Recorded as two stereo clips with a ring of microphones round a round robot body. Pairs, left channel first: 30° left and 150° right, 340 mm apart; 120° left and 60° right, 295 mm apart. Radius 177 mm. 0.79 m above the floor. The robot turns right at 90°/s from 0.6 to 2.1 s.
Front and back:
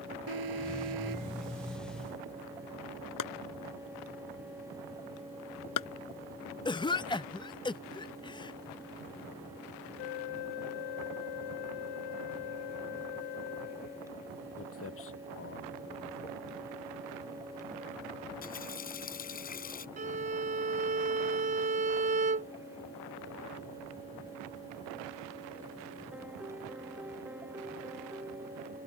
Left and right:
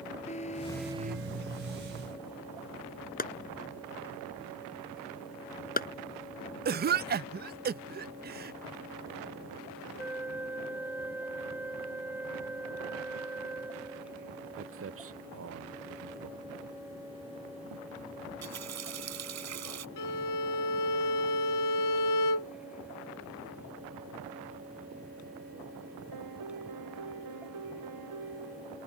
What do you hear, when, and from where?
0.3 s an alarm: 170° right; by 1.4 s 100° right
3.2 s chopping: 60° left
6.7 s a cough: 35° right
10.0 s a flute: 25° left
14.6 s footsteps: 15° right; by 17.9 s 65° right
18.4 s a running tap: 35° right
20.0 s a violin: 145° left
26.1 s a piano: 65° right